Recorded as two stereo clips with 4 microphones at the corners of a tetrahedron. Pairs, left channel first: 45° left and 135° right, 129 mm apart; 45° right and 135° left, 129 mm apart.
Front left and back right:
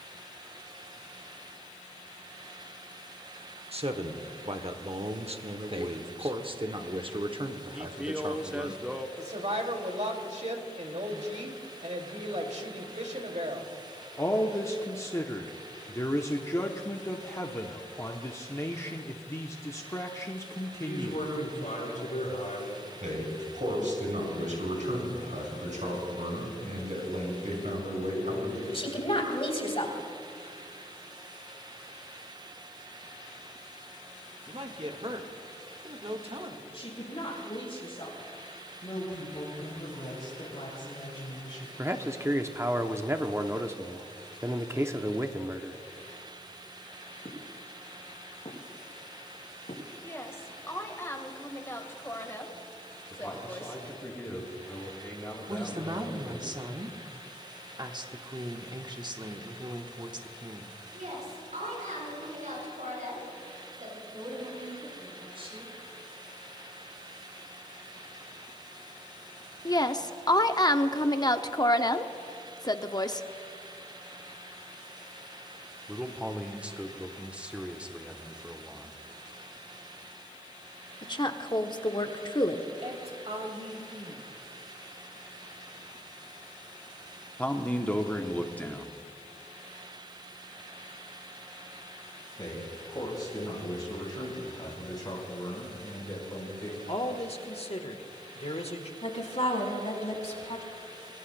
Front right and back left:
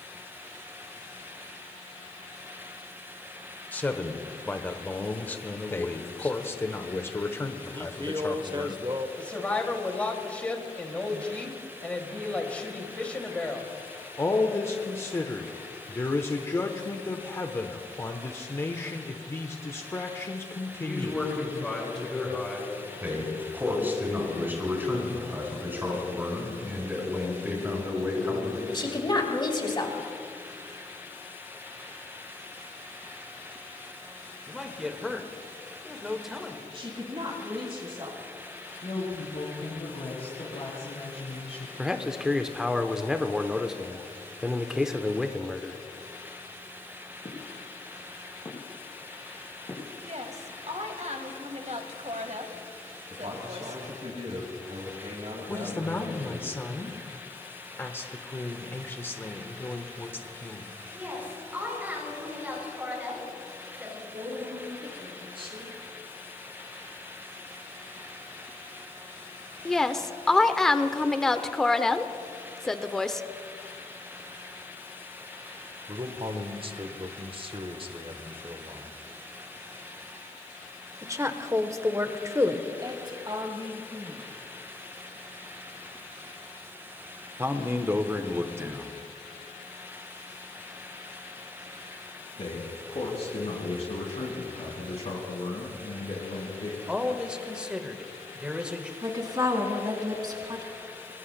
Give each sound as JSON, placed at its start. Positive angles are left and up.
{"t": 3.7, "sound": "a man speaking", "azimuth_deg": -120, "distance_m": 1.1}
{"t": 5.7, "sound": "a man speaking", "azimuth_deg": -110, "distance_m": 1.0}
{"t": 7.7, "sound": "a man speaking", "azimuth_deg": 145, "distance_m": 0.9}
{"t": 9.2, "sound": "a woman speaking", "azimuth_deg": -125, "distance_m": 2.5}
{"t": 14.2, "sound": "a man speaking", "azimuth_deg": 0, "distance_m": 1.0}
{"t": 20.8, "sound": "a man speaking", "azimuth_deg": 40, "distance_m": 8.0}
{"t": 23.0, "sound": "a man speaking", "azimuth_deg": -150, "distance_m": 5.5}
{"t": 28.7, "sound": "a woman speaking", "azimuth_deg": 5, "distance_m": 3.5}
{"t": 34.5, "sound": "a man speaking", "azimuth_deg": -140, "distance_m": 1.6}
{"t": 36.7, "sound": "a woman speaking", "azimuth_deg": 90, "distance_m": 3.0}
{"t": 38.8, "sound": "a woman speaking", "azimuth_deg": -10, "distance_m": 6.0}
{"t": 41.8, "sound": "a man speaking", "azimuth_deg": -150, "distance_m": 0.9}
{"t": 47.2, "sound": "footsteps", "azimuth_deg": 5, "distance_m": 5.5}
{"t": 50.0, "sound": "a woman speaking", "azimuth_deg": 115, "distance_m": 1.9}
{"t": 53.1, "sound": "a man speaking", "azimuth_deg": 115, "distance_m": 2.5}
{"t": 55.5, "sound": "a woman speaking", "azimuth_deg": -105, "distance_m": 1.2}
{"t": 60.9, "sound": "a woman speaking", "azimuth_deg": -150, "distance_m": 7.0}
{"t": 64.1, "sound": "a woman speaking", "azimuth_deg": 180, "distance_m": 5.5}
{"t": 69.7, "sound": "a woman speaking", "azimuth_deg": 35, "distance_m": 0.7}
{"t": 75.9, "sound": "a man speaking", "azimuth_deg": 145, "distance_m": 1.2}
{"t": 81.0, "sound": "a woman speaking", "azimuth_deg": 80, "distance_m": 1.1}
{"t": 82.8, "sound": "a woman speaking", "azimuth_deg": -170, "distance_m": 2.5}
{"t": 87.4, "sound": "a man speaking", "azimuth_deg": 105, "distance_m": 1.0}
{"t": 92.4, "sound": "a man speaking", "azimuth_deg": -10, "distance_m": 3.5}
{"t": 96.9, "sound": "a man speaking", "azimuth_deg": 55, "distance_m": 1.5}
{"t": 99.0, "sound": "a woman speaking", "azimuth_deg": 80, "distance_m": 3.5}